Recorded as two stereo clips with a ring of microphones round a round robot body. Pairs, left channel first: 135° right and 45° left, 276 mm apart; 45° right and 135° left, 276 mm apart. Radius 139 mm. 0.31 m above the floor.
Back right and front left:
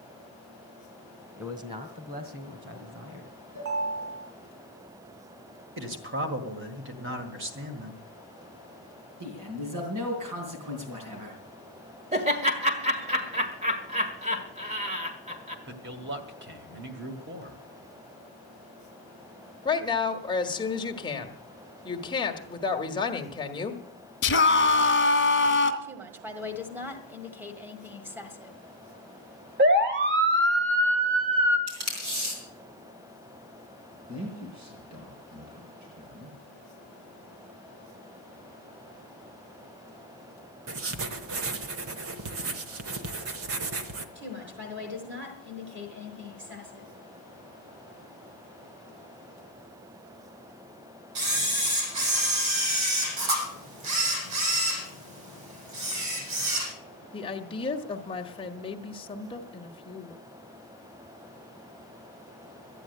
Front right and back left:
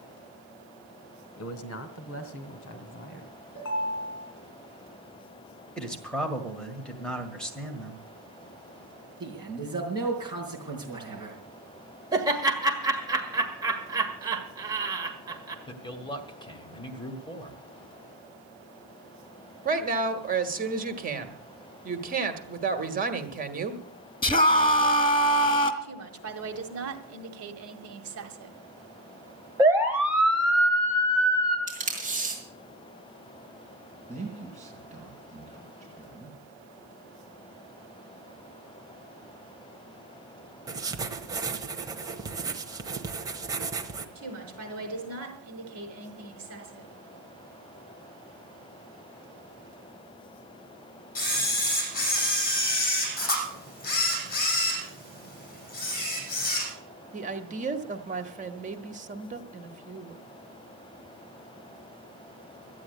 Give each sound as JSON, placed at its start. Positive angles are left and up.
{"t": 1.4, "sound": "a man speaking", "azimuth_deg": -35, "distance_m": 1.4}
{"t": 3.5, "sound": "a ringtone", "azimuth_deg": 0, "distance_m": 3.0}
{"t": 5.8, "sound": "a man speaking", "azimuth_deg": 40, "distance_m": 1.8}
{"t": 9.2, "sound": "a man speaking", "azimuth_deg": 60, "distance_m": 4.5}
{"t": 12.1, "sound": "laughter", "azimuth_deg": 75, "distance_m": 1.5}
{"t": 15.7, "sound": "a man speaking", "azimuth_deg": 20, "distance_m": 2.0}
{"t": 19.6, "sound": "a woman speaking", "azimuth_deg": 165, "distance_m": 1.4}
{"t": 24.2, "sound": "a scream", "azimuth_deg": -110, "distance_m": 1.2}
{"t": 25.8, "sound": "a woman speaking", "azimuth_deg": 125, "distance_m": 1.6}
{"t": 29.6, "sound": "a siren", "azimuth_deg": 65, "distance_m": 2.0}
{"t": 31.7, "sound": "tape being pulled", "azimuth_deg": 70, "distance_m": 4.0}
{"t": 34.1, "sound": "a man speaking", "azimuth_deg": 70, "distance_m": 3.5}
{"t": 40.7, "sound": "writing", "azimuth_deg": 60, "distance_m": 1.1}
{"t": 44.1, "sound": "a woman speaking", "azimuth_deg": 95, "distance_m": 5.0}
{"t": 51.1, "sound": "a camera shutter", "azimuth_deg": 15, "distance_m": 4.0}
{"t": 57.1, "sound": "a woman speaking", "azimuth_deg": 170, "distance_m": 1.2}